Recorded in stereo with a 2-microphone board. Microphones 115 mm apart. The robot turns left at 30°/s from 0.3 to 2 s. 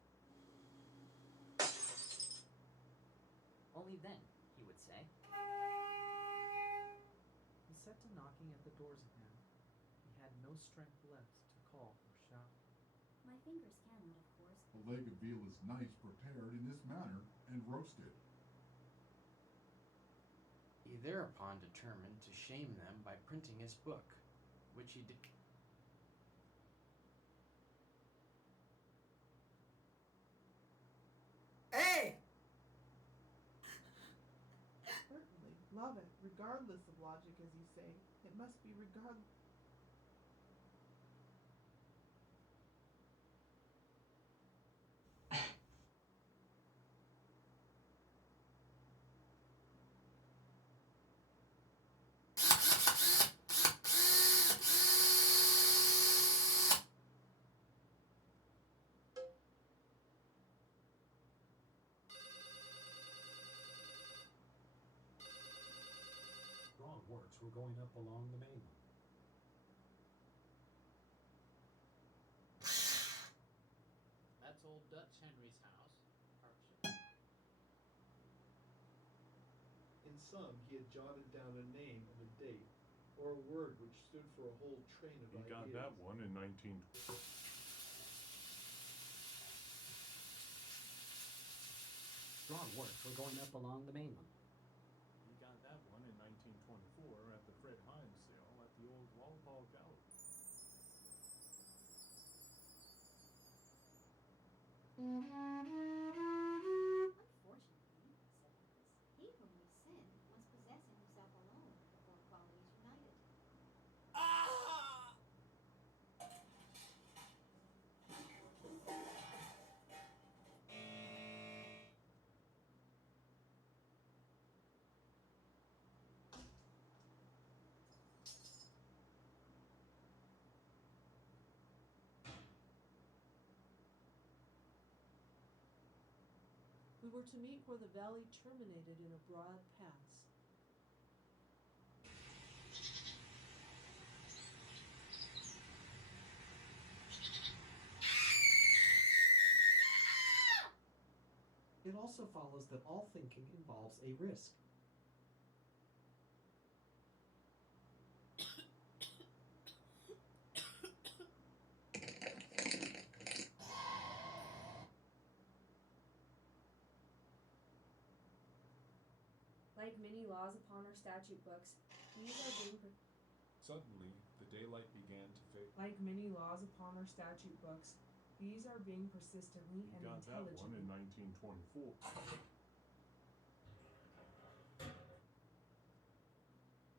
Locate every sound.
1.6 s breaking glass: 35° right (ahead or behind), 1.1 m; by 2.4 s 25° right (ahead or behind), 1.1 m
3.7 s a man speaking: 20° left (ahead or behind), 0.7 m
5.2 s a flute: 55° right (ahead or behind), 1.3 m
7.7 s a man speaking: 10° left (ahead or behind), 0.7 m
13.2 s a woman speaking: 15° left (ahead or behind), 0.6 m
14.7 s a man speaking: 15° right (ahead or behind), 1.1 m
20.9 s a man speaking: 25° right (ahead or behind), 0.7 m
25.2 s a finger snap: 15° right (ahead or behind), 0.5 m
31.7 s a shout: centre (ahead or behind), 0.7 m
33.6 s crying: 60° right (ahead or behind), 0.6 m
35.1 s a woman speaking: 50° right (ahead or behind), 0.6 m
45.0 s breathing: 65° right (ahead or behind), 1.0 m
52.4 s a drill: 30° left (ahead or behind), 0.8 m
59.2 s a cowbell: 30° right (ahead or behind), 0.6 m
62.1 s a ringtone: 75° left (ahead or behind), 1.1 m
66.8 s a man speaking: 50° left (ahead or behind), 1.4 m
72.6 s a drill: 30° right (ahead or behind), 0.7 m
74.4 s a man speaking: 40° right (ahead or behind), 0.9 m
76.8 s a guitar: 70° left (ahead or behind), 0.9 m
80.0 s a man speaking: 55° right (ahead or behind), 1.2 m
85.3 s a man speaking: 15° left (ahead or behind), 0.5 m
86.9 s frying: 35° left (ahead or behind), 0.8 m
92.5 s a man speaking: 10° right (ahead or behind), 0.5 m
95.2 s a man speaking: 35° left (ahead or behind), 0.6 m
100.1 s a chime: 20° right (ahead or behind), 0.8 m
105.0 s a flute: 5° left (ahead or behind), 0.6 m
107.2 s a woman speaking: 50° left (ahead or behind), 1.1 m
114.1 s a scream: 50° right (ahead or behind), 0.6 m
116.2 s dishes clattering: 80° right, 1.1 m
120.7 s a buzzer: 25° left (ahead or behind), 0.7 m
126.3 s keys jangling: 40° left (ahead or behind), 1.0 m
132.2 s a gunshot: 65° left (ahead or behind), 1.4 m
137.0 s a woman speaking: 40° right (ahead or behind), 0.7 m
142.0 s a bird: 50° right (ahead or behind), 1.2 m
148.0 s a scream: 60° left (ahead or behind), 1.5 m
151.8 s a man speaking: 60° right (ahead or behind), 1.3 m
158.4 s a cough: 15° left (ahead or behind), 0.7 m
161.9 s crushing: centre (ahead or behind), 0.6 m
163.6 s a shout: 40° right (ahead or behind), 1.4 m
169.8 s a woman speaking: 50° right (ahead or behind), 1.3 m
171.9 s a camera shutter: 80° left, 1.1 m
173.6 s a man speaking: 40° right (ahead or behind), 0.6 m
175.8 s a woman speaking: 70° left (ahead or behind), 1.2 m
179.8 s a man speaking: 30° right (ahead or behind), 0.8 m
182.0 s tearing paper: 45° right (ahead or behind), 1.5 m
183.7 s a cupboard door: 40° left (ahead or behind), 1.3 m